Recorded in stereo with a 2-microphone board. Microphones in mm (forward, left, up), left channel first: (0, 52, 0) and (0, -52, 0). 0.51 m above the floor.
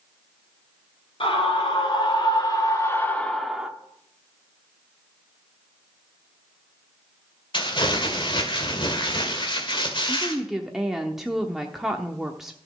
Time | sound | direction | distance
1.2 | a scream | 60° left (ahead or behind) | 2.5 m
7.5 | crumpling | 50° left (ahead or behind) | 1.8 m
10.1 | a woman speaking | 5° right (ahead or behind) | 0.9 m